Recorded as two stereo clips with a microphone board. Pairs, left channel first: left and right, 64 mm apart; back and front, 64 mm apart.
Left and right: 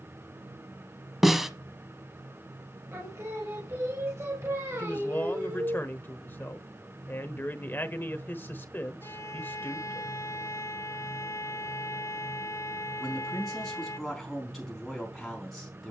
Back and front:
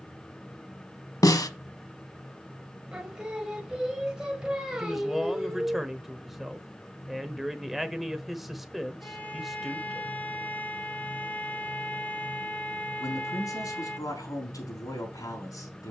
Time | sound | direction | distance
1.2 | a snare drum | 175° right | 0.9 m
2.9 | singing | 75° right | 1.9 m
4.8 | a man speaking | 85° left | 1.1 m
9.0 | a violin | 115° left | 1.3 m
13.0 | a man speaking | 175° left | 4 m